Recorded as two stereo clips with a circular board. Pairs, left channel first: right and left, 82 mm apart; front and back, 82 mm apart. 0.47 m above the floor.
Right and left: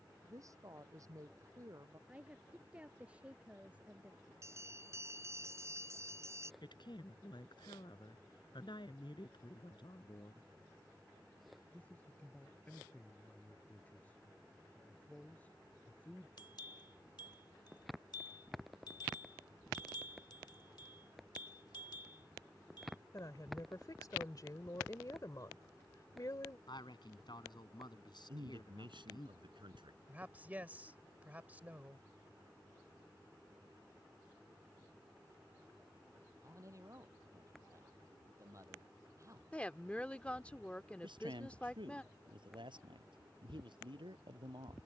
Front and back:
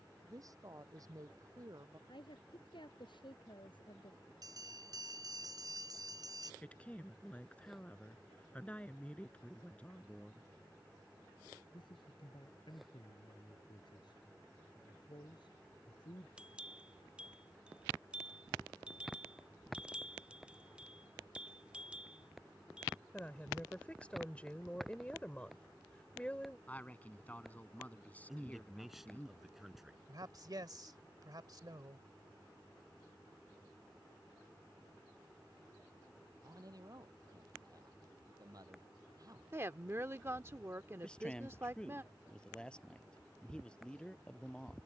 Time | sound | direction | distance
0.2 | a woman speaking | 135° left | ?
2.1 | a woman speaking | 15° left | ?
4.4 | a bell | 140° left | ?
6.6 | a woman speaking | 75° right | ?
11.7 | a man speaking | 20° right | ?
16.4 | a bell | 105° right | ?
23.1 | a woman speaking | 70° right | ?
26.7 | a man speaking | 70° right | ?
28.3 | a man speaking | 90° left | ?
30.1 | a man speaking | 155° left | ?
36.4 | a man speaking | 140° left | ?
39.5 | a woman speaking | 155° right | ?
41.0 | a man speaking | 80° left | ?